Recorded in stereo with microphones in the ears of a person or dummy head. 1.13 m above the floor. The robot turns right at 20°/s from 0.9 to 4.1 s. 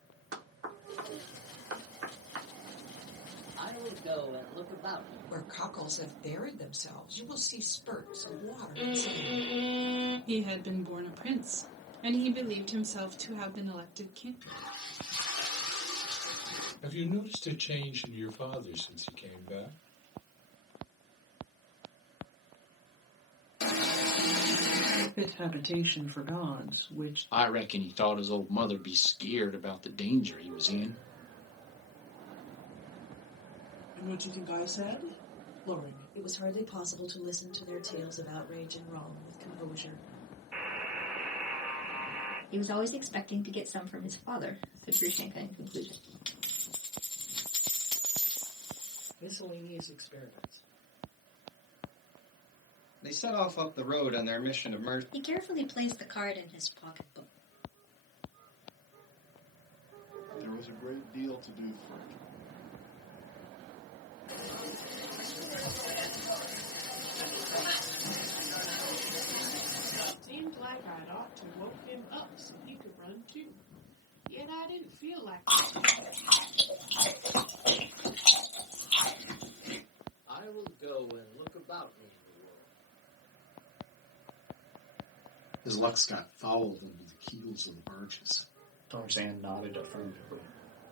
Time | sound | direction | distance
0.3 | knocking | 60° right (ahead or behind) | 0.9 m
3.5 | a man speaking | 25° right (ahead or behind) | 1.0 m
5.3 | a woman speaking | 70° left (ahead or behind) | 1.1 m
8.8 | a violin | 25° left (ahead or behind) | 0.9 m
10.3 | a woman speaking | 35° right (ahead or behind) | 0.6 m
14.4 | a toilet flushing | 75° left (ahead or behind) | 1.1 m
16.8 | a man speaking | 35° left (ahead or behind) | 1.2 m
23.6 | an alarm | 60° left (ahead or behind) | 0.9 m
25.2 | a woman speaking | 10° right (ahead or behind) | 0.6 m
27.3 | a man speaking | 40° left (ahead or behind) | 0.5 m
34.0 | a woman speaking | 40° left (ahead or behind) | 1.3 m
36.1 | a woman speaking | 55° left (ahead or behind) | 1.1 m
40.5 | a buzzer | 5° right (ahead or behind) | 0.8 m
42.5 | a woman speaking | 70° left (ahead or behind) | 1.2 m
44.9 | a dropped coin | 30° left (ahead or behind) | 0.8 m
49.2 | a man speaking | 40° left (ahead or behind) | 0.8 m
53.0 | a man speaking | 50° left (ahead or behind) | 0.8 m
55.1 | a woman speaking | 55° left (ahead or behind) | 0.9 m
60.3 | a man speaking | 45° left (ahead or behind) | 0.8 m
64.3 | frying | 60° left (ahead or behind) | 1.3 m
70.2 | a woman speaking | 20° left (ahead or behind) | 1.3 m
75.5 | chewing | 45° left (ahead or behind) | 1.0 m
80.3 | a man speaking | 50° left (ahead or behind) | 1.1 m
85.7 | a man speaking | 80° left | 0.8 m
88.9 | a man speaking | 45° right (ahead or behind) | 0.7 m